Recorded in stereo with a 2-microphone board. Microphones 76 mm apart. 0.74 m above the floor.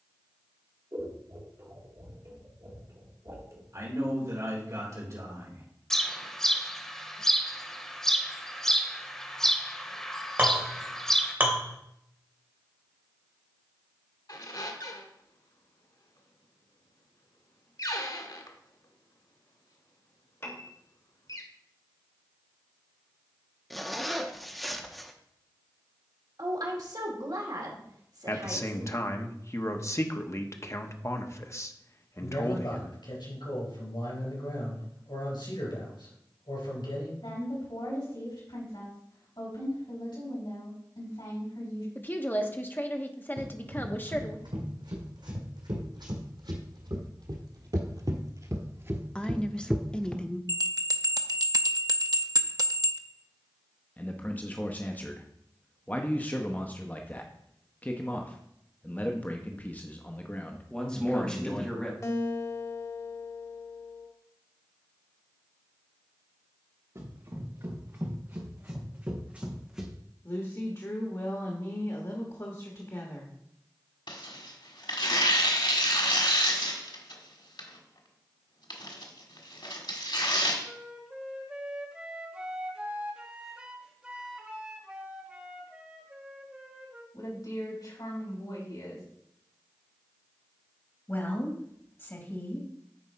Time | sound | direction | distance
0.9 | scissors | 40° right (ahead or behind) | 2 m
3.7 | a man speaking | 45° right (ahead or behind) | 2.5 m
5.9 | a bird | 5° left (ahead or behind) | 0.8 m
10.4 | a clink | 25° right (ahead or behind) | 2.5 m
14.3 | a squeak | 60° left (ahead or behind) | 1.2 m
20.4 | a piano | 35° left (ahead or behind) | 1.5 m
23.7 | a zipper | centre (ahead or behind) | 0.7 m
26.4 | a woman speaking | 60° right (ahead or behind) | 2 m
28.3 | a man speaking | 40° left (ahead or behind) | 0.8 m
32.2 | a man speaking | 75° left (ahead or behind) | 4.5 m
37.2 | a woman speaking | 80° left | 5.5 m
42.0 | a woman speaking | 25° left (ahead or behind) | 1.0 m
43.4 | running footsteps | 80° right | 3.5 m
49.1 | a woman speaking | 15° left (ahead or behind) | 0.6 m
50.5 | a bell | 50° right (ahead or behind) | 0.6 m
54.0 | a man speaking | 20° left (ahead or behind) | 0.7 m
60.7 | a man speaking | 10° left (ahead or behind) | 1.4 m
62.0 | a guitar | 40° left (ahead or behind) | 0.9 m
67.0 | running footsteps | 40° right (ahead or behind) | 3.5 m
70.2 | a woman speaking | 50° left (ahead or behind) | 1.2 m
74.1 | tearing paper | 75° left (ahead or behind) | 1.4 m
80.7 | a flute | 15° right (ahead or behind) | 1.2 m
87.1 | a woman speaking | 60° left (ahead or behind) | 4.5 m
91.1 | a woman speaking | 35° left (ahead or behind) | 1.3 m